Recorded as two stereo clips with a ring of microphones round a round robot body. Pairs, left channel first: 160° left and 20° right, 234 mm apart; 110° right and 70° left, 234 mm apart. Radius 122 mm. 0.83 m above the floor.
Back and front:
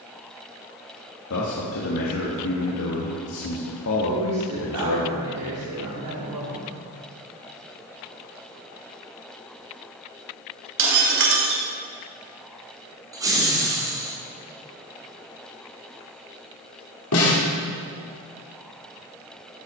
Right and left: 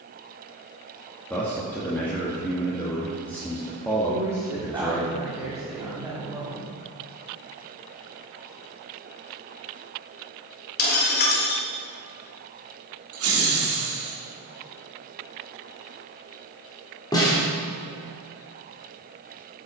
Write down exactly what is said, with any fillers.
Thus, up to the measure of human ability seems to follow if it's right.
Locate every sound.
1.3 s a man speaking: 165° left, 1.6 m
4.1 s a woman speaking: 10° right, 2.5 m
10.8 s breaking glass: 60° right, 2.0 m
13.1 s laughter: 55° left, 3 m
17.1 s a snare drum: 175° left, 3 m